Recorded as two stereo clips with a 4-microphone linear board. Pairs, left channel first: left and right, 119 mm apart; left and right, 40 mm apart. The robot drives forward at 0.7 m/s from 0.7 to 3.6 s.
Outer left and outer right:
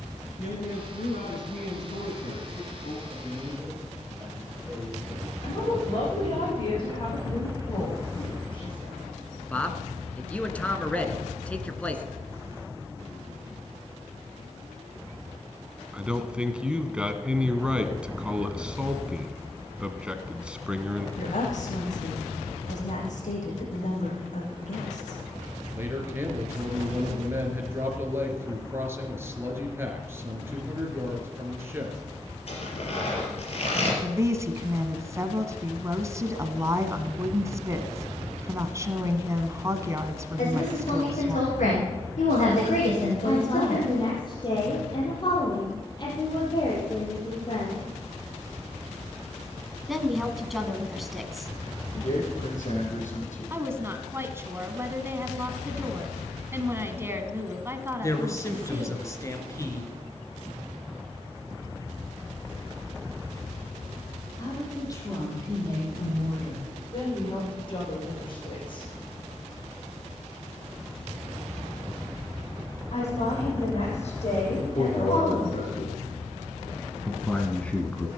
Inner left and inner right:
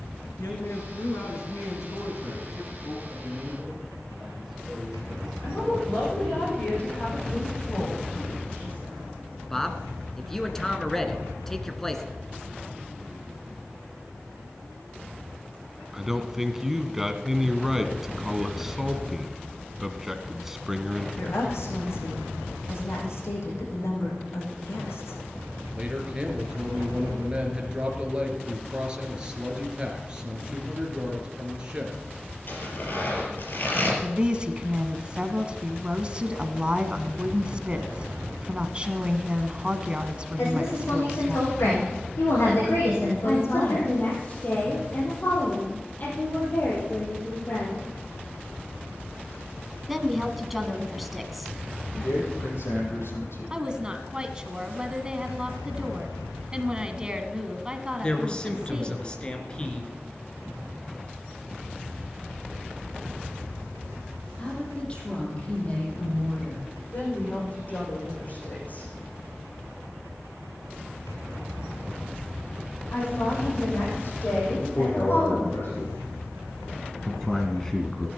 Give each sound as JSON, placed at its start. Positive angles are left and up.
{"t": 0.4, "sound": "a man speaking", "side_deg": 80, "distance_m": 7.5}
{"t": 3.1, "sound": "a man speaking", "side_deg": -5, "distance_m": 8.5}
{"t": 5.4, "sound": "a woman speaking", "side_deg": 40, "distance_m": 8.5}
{"t": 9.5, "sound": "a man speaking", "side_deg": 10, "distance_m": 1.5}
{"t": 15.9, "sound": "a man speaking", "side_deg": -10, "distance_m": 1.2}
{"t": 21.2, "sound": "a woman speaking", "side_deg": 80, "distance_m": 7.0}
{"t": 25.7, "sound": "a man speaking", "side_deg": -20, "distance_m": 3.0}
{"t": 32.5, "sound": "tearing paper", "side_deg": 55, "distance_m": 4.5}
{"t": 34.0, "sound": "a woman speaking", "side_deg": -25, "distance_m": 1.1}
{"t": 40.4, "sound": "a woman speaking", "side_deg": 75, "distance_m": 6.5}
{"t": 43.2, "sound": "a woman speaking", "side_deg": 40, "distance_m": 4.5}
{"t": 49.9, "sound": "a woman speaking", "side_deg": 0, "distance_m": 1.4}
{"t": 51.9, "sound": "a man speaking", "side_deg": 75, "distance_m": 5.0}
{"t": 53.5, "sound": "a woman speaking", "side_deg": -20, "distance_m": 1.4}
{"t": 58.0, "sound": "a man speaking", "side_deg": 25, "distance_m": 2.5}
{"t": 64.4, "sound": "a woman speaking", "side_deg": 30, "distance_m": 7.0}
{"t": 66.9, "sound": "a woman speaking", "side_deg": 40, "distance_m": 9.5}
{"t": 72.9, "sound": "a woman speaking", "side_deg": 60, "distance_m": 8.0}
{"t": 74.5, "sound": "a man speaking", "side_deg": 65, "distance_m": 3.5}
{"t": 77.0, "sound": "a man speaking", "side_deg": 10, "distance_m": 1.3}